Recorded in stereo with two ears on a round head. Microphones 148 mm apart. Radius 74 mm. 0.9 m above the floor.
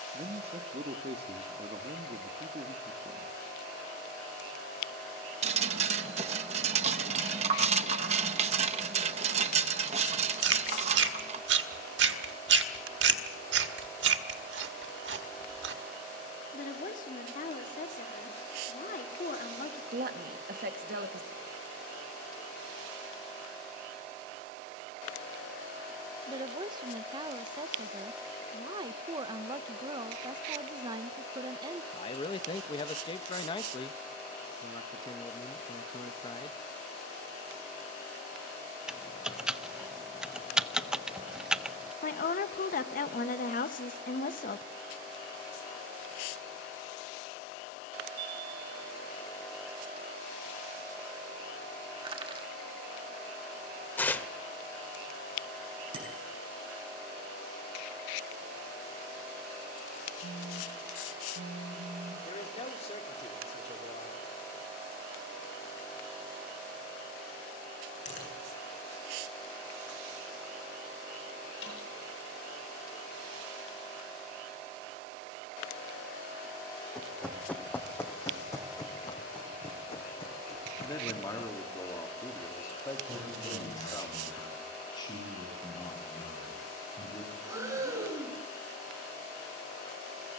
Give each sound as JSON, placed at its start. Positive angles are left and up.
{"t": 0.1, "sound": "a man speaking", "side_deg": -35, "distance_m": 0.9}
{"t": 5.4, "sound": "dripping", "side_deg": -40, "distance_m": 0.7}
{"t": 10.4, "sound": "chewing", "side_deg": -75, "distance_m": 1.6}
{"t": 16.5, "sound": "a woman speaking", "side_deg": 50, "distance_m": 2.0}
{"t": 19.9, "sound": "a woman speaking", "side_deg": -60, "distance_m": 1.4}
{"t": 26.3, "sound": "a woman speaking", "side_deg": -25, "distance_m": 0.6}
{"t": 31.9, "sound": "a man speaking", "side_deg": 30, "distance_m": 0.6}
{"t": 38.9, "sound": "typing on a keyboard", "side_deg": -5, "distance_m": 0.6}
{"t": 42.0, "sound": "a woman speaking", "side_deg": 55, "distance_m": 0.8}
{"t": 48.2, "sound": "a chime", "side_deg": -70, "distance_m": 2.5}
{"t": 52.0, "sound": "crushing", "side_deg": -30, "distance_m": 1.7}
{"t": 54.0, "sound": "tearing paper", "side_deg": 10, "distance_m": 1.1}
{"t": 55.9, "sound": "a bicycle bell", "side_deg": -35, "distance_m": 6.0}
{"t": 60.2, "sound": "a phone buzzing", "side_deg": -80, "distance_m": 1.3}
{"t": 62.2, "sound": "a man speaking", "side_deg": 40, "distance_m": 2.0}
{"t": 68.0, "sound": "a finger snap", "side_deg": 45, "distance_m": 9.0}
{"t": 71.6, "sound": "a snare drum", "side_deg": 80, "distance_m": 8.0}
{"t": 77.0, "sound": "running footsteps", "side_deg": 0, "distance_m": 2.5}
{"t": 80.8, "sound": "a man speaking", "side_deg": 20, "distance_m": 2.5}
{"t": 83.1, "sound": "a man speaking", "side_deg": 25, "distance_m": 8.0}
{"t": 87.4, "sound": "breathing", "side_deg": -20, "distance_m": 3.0}